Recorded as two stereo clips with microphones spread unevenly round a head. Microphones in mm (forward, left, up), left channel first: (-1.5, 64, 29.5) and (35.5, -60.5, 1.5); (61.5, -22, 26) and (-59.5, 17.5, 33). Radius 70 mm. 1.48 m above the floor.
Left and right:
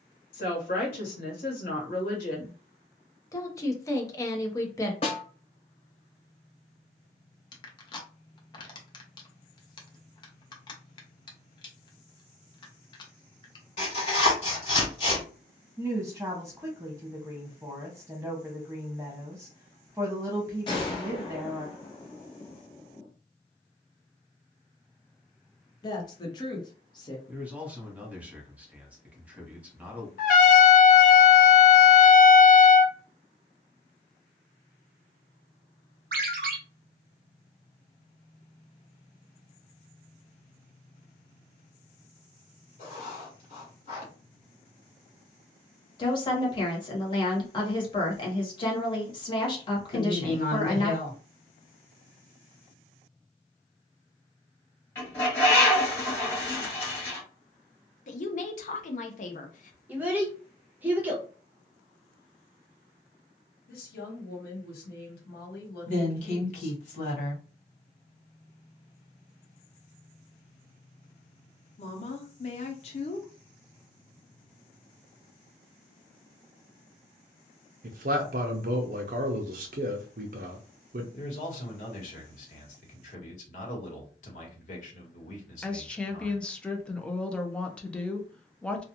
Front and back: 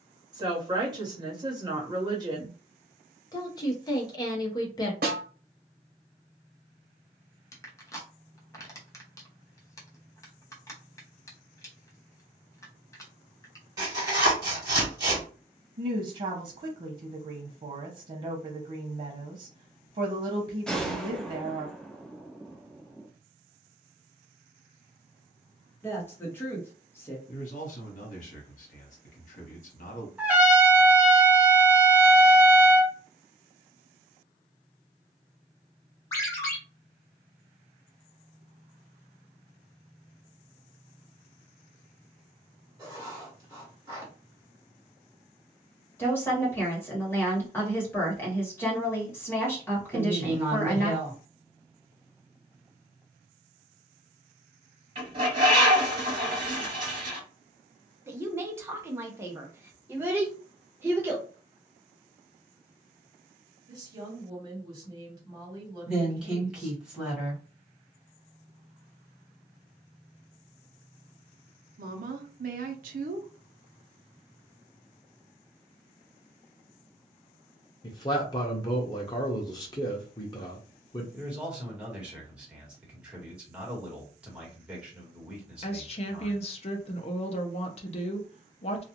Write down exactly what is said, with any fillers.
Self righteousness is not religion. Don't you think, Annie, we'd better? News travels quickly to the Green Forest and over the Green Meadows, for the little people who live there are... That's the truth. Say. There is also another circumstance that contributes not only... Doe's sudden appearance in the land of his birth and his generally smashed up condition Leaving on were the enough. Hill. That you may talk in my favor. You ready? Here we go. This young woman was named Molly Luther Then Hughes. Came Keith's letter. Mama, may I too? A flat-bottomed boat like our little skiff, we thought, would... There is also another circumstance that contributes not a little to my conviction of the weakness... As champions stripped and oiled are wont to do, watch...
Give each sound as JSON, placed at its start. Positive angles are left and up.
{"t": 0.3, "sound": "a woman speaking", "azimuth_deg": 105, "distance_m": 1.2}
{"t": 3.3, "sound": "a woman speaking", "azimuth_deg": 45, "distance_m": 0.8}
{"t": 5.0, "sound": "a snare drum", "azimuth_deg": 155, "distance_m": 1.0}
{"t": 7.5, "sound": "crushing", "azimuth_deg": 50, "distance_m": 0.8}
{"t": 13.8, "sound": "tearing paper", "azimuth_deg": 100, "distance_m": 1.8}
{"t": 15.8, "sound": "a woman speaking", "azimuth_deg": -155, "distance_m": 0.7}
{"t": 20.7, "sound": "a gunshot", "azimuth_deg": 70, "distance_m": 0.9}
{"t": 25.8, "sound": "a woman speaking", "azimuth_deg": 55, "distance_m": 1.0}
{"t": 27.3, "sound": "a man speaking", "azimuth_deg": 5, "distance_m": 1.1}
{"t": 30.2, "sound": "a trumpet", "azimuth_deg": 85, "distance_m": 0.9}
{"t": 36.1, "sound": "a ringtone", "azimuth_deg": -85, "distance_m": 0.8}
{"t": 42.8, "sound": "writing", "azimuth_deg": 105, "distance_m": 1.7}
{"t": 46.0, "sound": "a woman speaking", "azimuth_deg": 55, "distance_m": 1.3}
{"t": 49.9, "sound": "a woman speaking", "azimuth_deg": 85, "distance_m": 1.5}
{"t": 55.0, "sound": "a bird", "azimuth_deg": 145, "distance_m": 1.5}
{"t": 58.1, "sound": "a woman speaking", "azimuth_deg": 95, "distance_m": 0.7}
{"t": 59.9, "sound": "a child speaking", "azimuth_deg": -165, "distance_m": 0.7}
{"t": 63.7, "sound": "a woman speaking", "azimuth_deg": 100, "distance_m": 1.4}
{"t": 65.9, "sound": "a woman speaking", "azimuth_deg": 80, "distance_m": 1.4}
{"t": 71.8, "sound": "a woman speaking", "azimuth_deg": 155, "distance_m": 0.7}
{"t": 77.8, "sound": "a man speaking", "azimuth_deg": -70, "distance_m": 0.5}
{"t": 81.1, "sound": "a man speaking", "azimuth_deg": 80, "distance_m": 1.3}
{"t": 85.6, "sound": "a woman speaking", "azimuth_deg": 25, "distance_m": 0.6}